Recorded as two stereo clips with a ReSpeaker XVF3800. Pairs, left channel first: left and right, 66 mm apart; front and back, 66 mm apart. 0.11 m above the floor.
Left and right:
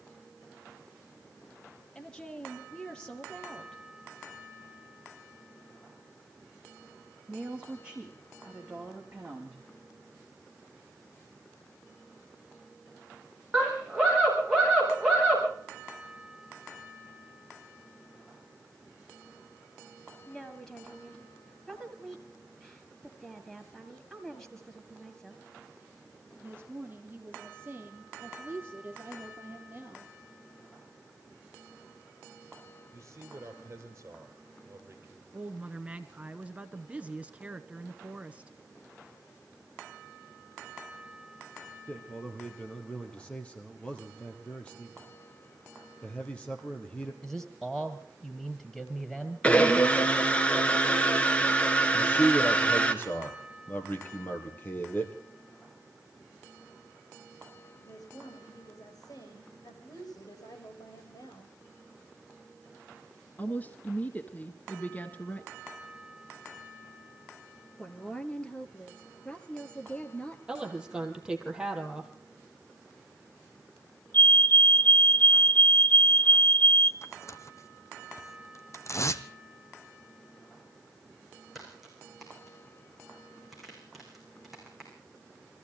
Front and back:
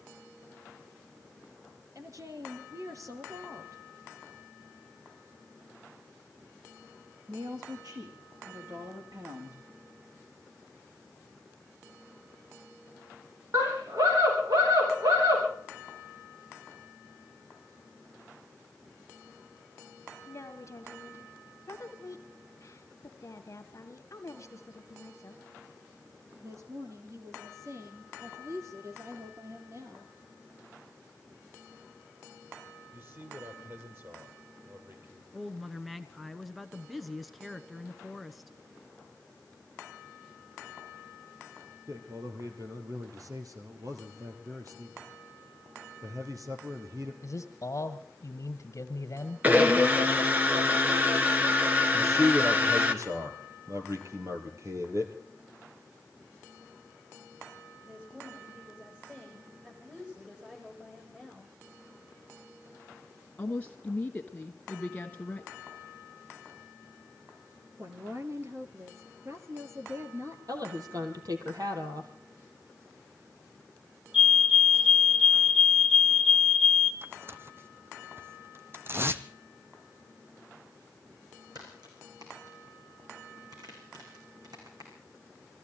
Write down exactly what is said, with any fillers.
Emma Jane, we are sold out. Nails were cheap at a dollar a pound. No, returned Henrietta. Probably put there there, Bunny. I'll manage this little thing myself. This morning he was as sane, as lucid as I hope I am now. You see what our peasants are, Ulrike. Old Mother Magpie was about the busiest character in the forest. Dick, although he had been unwilling to say so, was in fact very sleepy. The heavy supper and the heat of... Is this all you mean to give me, then? You see what our peasants are, Mavriki Marvikeyevich. This morning he was as sane, as lucid as I hope I am now. Almost immediately, they began to write. Forlorn and hopeless, Graciosa dared not... Ella has gone to take her hat off.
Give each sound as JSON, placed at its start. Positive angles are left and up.
{"t": 1.9, "sound": "a woman speaking", "azimuth_deg": 165, "distance_m": 3.0}
{"t": 7.3, "sound": "a woman speaking", "azimuth_deg": -165, "distance_m": 6.0}
{"t": 13.5, "sound": "a scream", "azimuth_deg": -175, "distance_m": 9.0}
{"t": 20.3, "sound": "a woman speaking", "azimuth_deg": 5, "distance_m": 1.8}
{"t": 26.3, "sound": "a woman speaking", "azimuth_deg": -145, "distance_m": 3.5}
{"t": 32.9, "sound": "a man speaking", "azimuth_deg": -130, "distance_m": 3.0}
{"t": 35.3, "sound": "a woman speaking", "azimuth_deg": -90, "distance_m": 1.1}
{"t": 41.9, "sound": "a man speaking", "azimuth_deg": 160, "distance_m": 2.5}
{"t": 47.2, "sound": "a man speaking", "azimuth_deg": 0, "distance_m": 1.8}
{"t": 49.4, "sound": "a blender", "azimuth_deg": 140, "distance_m": 1.9}
{"t": 51.9, "sound": "a man speaking", "azimuth_deg": 145, "distance_m": 3.0}
{"t": 57.8, "sound": "a woman speaking", "azimuth_deg": 110, "distance_m": 8.5}
{"t": 63.4, "sound": "a woman speaking", "azimuth_deg": 50, "distance_m": 1.2}
{"t": 67.8, "sound": "a woman speaking", "azimuth_deg": 160, "distance_m": 1.8}
{"t": 70.5, "sound": "a woman speaking", "azimuth_deg": -165, "distance_m": 3.5}
{"t": 74.1, "sound": "a fire alarm", "azimuth_deg": 110, "distance_m": 2.5}
{"t": 77.0, "sound": "tearing paper", "azimuth_deg": 130, "distance_m": 1.0}
{"t": 81.5, "sound": "a crack", "azimuth_deg": 180, "distance_m": 6.5}